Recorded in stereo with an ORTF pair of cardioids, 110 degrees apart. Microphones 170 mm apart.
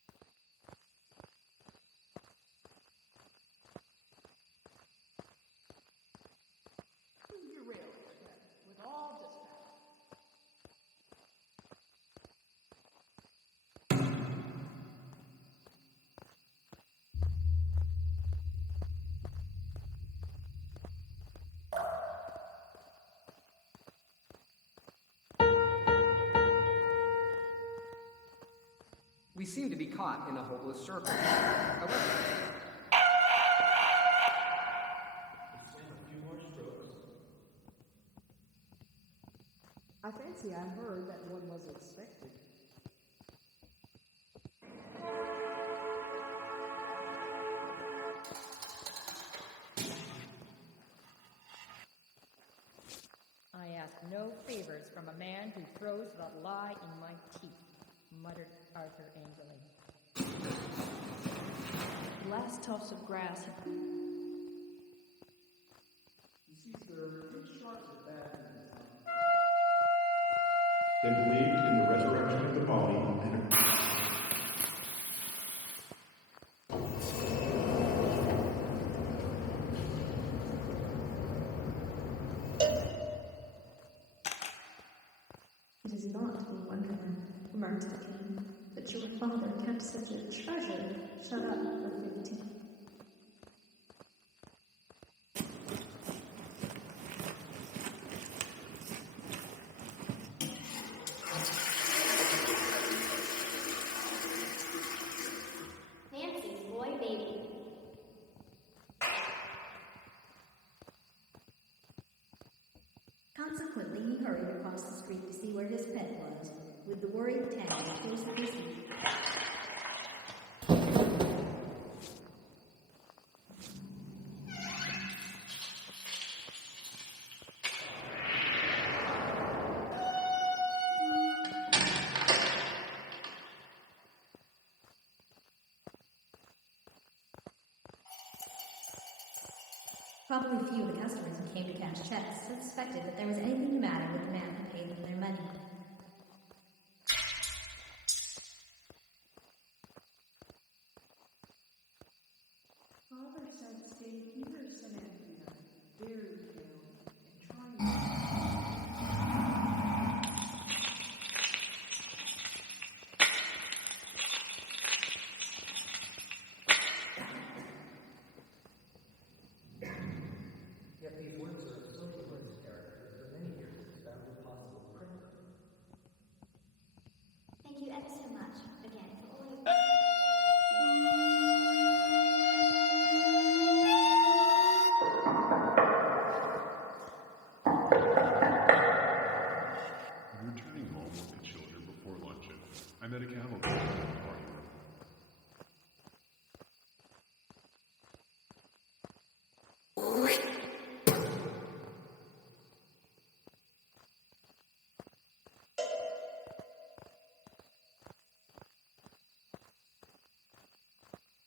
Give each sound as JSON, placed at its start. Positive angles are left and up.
{"t": 7.3, "sound": "a woman speaking", "azimuth_deg": -25, "distance_m": 1.2}
{"t": 13.9, "sound": "a thud", "azimuth_deg": -65, "distance_m": 1.5}
{"t": 17.1, "sound": "an explosion", "azimuth_deg": 60, "distance_m": 1.1}
{"t": 21.7, "sound": "dripping", "azimuth_deg": -45, "distance_m": 2.0}
{"t": 25.4, "sound": "a piano", "azimuth_deg": 40, "distance_m": 1.0}
{"t": 29.4, "sound": "a man speaking", "azimuth_deg": 5, "distance_m": 1.1}
{"t": 31.0, "sound": "breathing", "azimuth_deg": 50, "distance_m": 0.6}
{"t": 32.9, "sound": "a scream", "azimuth_deg": -40, "distance_m": 1.1}
{"t": 35.5, "sound": "a man speaking", "azimuth_deg": -10, "distance_m": 3.0}
{"t": 40.0, "sound": "a woman speaking", "azimuth_deg": -15, "distance_m": 0.7}
{"t": 44.6, "sound": "a bell", "azimuth_deg": -15, "distance_m": 1.1}
{"t": 48.2, "sound": "a thud", "azimuth_deg": -60, "distance_m": 1.7}
{"t": 53.5, "sound": "a woman speaking", "azimuth_deg": 45, "distance_m": 0.5}
{"t": 60.1, "sound": "a rattle", "azimuth_deg": 5, "distance_m": 3.0}
{"t": 62.2, "sound": "a woman speaking", "azimuth_deg": 70, "distance_m": 0.8}
{"t": 63.6, "sound": "a ringtone", "azimuth_deg": -20, "distance_m": 0.8}
{"t": 66.5, "sound": "a man speaking", "azimuth_deg": 55, "distance_m": 1.9}
{"t": 69.1, "sound": "a flute", "azimuth_deg": 60, "distance_m": 1.3}
{"t": 71.0, "sound": "a man speaking", "azimuth_deg": 65, "distance_m": 2.5}
{"t": 73.5, "sound": "a hiss", "azimuth_deg": -10, "distance_m": 1.3}
{"t": 76.7, "sound": "a sliding door", "azimuth_deg": 65, "distance_m": 0.8}
{"t": 82.6, "sound": "a cowbell", "azimuth_deg": -30, "distance_m": 0.7}
{"t": 84.2, "sound": "a camera shutter", "azimuth_deg": 45, "distance_m": 0.5}
{"t": 85.8, "sound": "a woman speaking", "azimuth_deg": -20, "distance_m": 1.8}
{"t": 91.4, "sound": "a ringtone", "azimuth_deg": 15, "distance_m": 2.0}
{"t": 95.3, "sound": "a rattle", "azimuth_deg": -50, "distance_m": 0.5}
{"t": 100.4, "sound": "a toilet flushing", "azimuth_deg": 60, "distance_m": 1.0}
{"t": 106.1, "sound": "a woman speaking", "azimuth_deg": 5, "distance_m": 3.0}
{"t": 109.0, "sound": "a clap", "azimuth_deg": 15, "distance_m": 4.0}
{"t": 113.3, "sound": "a woman speaking", "azimuth_deg": -65, "distance_m": 1.5}
{"t": 117.7, "sound": "knocking", "azimuth_deg": -10, "distance_m": 1.3}
{"t": 120.6, "sound": "crumpling", "azimuth_deg": -30, "distance_m": 0.7}
{"t": 123.5, "sound": "a squeak", "azimuth_deg": 60, "distance_m": 2.5}
{"t": 125.1, "sound": "keys jangling", "azimuth_deg": 5, "distance_m": 3.0}
{"t": 127.8, "sound": "a whoosh", "azimuth_deg": 25, "distance_m": 4.5}
{"t": 129.9, "sound": "a scream", "azimuth_deg": 25, "distance_m": 2.5}
{"t": 131.4, "sound": "a door slam", "azimuth_deg": -25, "distance_m": 1.3}
{"t": 138.1, "sound": "cutlery clinking", "azimuth_deg": 25, "distance_m": 3.5}
{"t": 140.3, "sound": "a woman speaking", "azimuth_deg": -65, "distance_m": 1.4}
{"t": 147.1, "sound": "a splash", "azimuth_deg": -20, "distance_m": 4.0}
{"t": 153.1, "sound": "a woman speaking", "azimuth_deg": -10, "distance_m": 1.8}
{"t": 157.8, "sound": "snoring", "azimuth_deg": 25, "distance_m": 3.5}
{"t": 160.2, "sound": "keys jangling", "azimuth_deg": -10, "distance_m": 0.8}
{"t": 167.2, "sound": "a cough", "azimuth_deg": -45, "distance_m": 1.5}
{"t": 171.0, "sound": "a man speaking", "azimuth_deg": 10, "distance_m": 3.5}
{"t": 177.6, "sound": "a woman speaking", "azimuth_deg": 0, "distance_m": 4.0}
{"t": 179.7, "sound": "a scream", "azimuth_deg": 45, "distance_m": 0.9}
{"t": 185.0, "sound": "knocking", "azimuth_deg": -55, "distance_m": 1.9}
{"t": 190.3, "sound": "a man speaking", "azimuth_deg": -5, "distance_m": 1.4}
{"t": 193.6, "sound": "a door slam", "azimuth_deg": -15, "distance_m": 1.7}
{"t": 200.0, "sound": "throat clearing", "azimuth_deg": 65, "distance_m": 0.7}
{"t": 205.8, "sound": "a cowbell", "azimuth_deg": -5, "distance_m": 3.0}